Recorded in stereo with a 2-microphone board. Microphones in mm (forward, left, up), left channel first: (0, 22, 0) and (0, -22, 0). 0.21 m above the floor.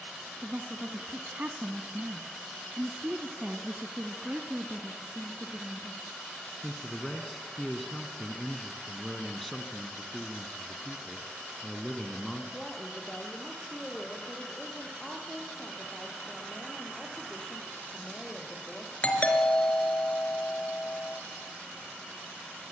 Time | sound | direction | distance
0.4 | a woman speaking | 30° right (ahead or behind) | 1.9 m
6.6 | a man speaking | centre (ahead or behind) | 2.5 m
12.5 | a woman speaking | 5° left (ahead or behind) | 5.5 m
19.0 | a doorbell | 25° left (ahead or behind) | 3.5 m